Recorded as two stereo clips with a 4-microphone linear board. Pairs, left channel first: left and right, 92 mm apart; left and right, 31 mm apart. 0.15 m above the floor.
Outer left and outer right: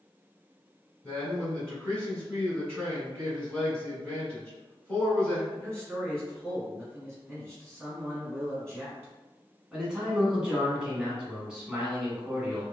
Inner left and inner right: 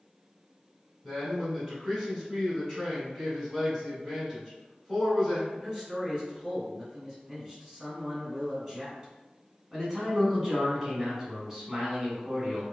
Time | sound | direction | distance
1.0 | a man speaking | 15° left (ahead or behind) | 1.7 m
5.5 | a man speaking | 10° left (ahead or behind) | 1.7 m
9.7 | a man speaking | 10° right (ahead or behind) | 1.1 m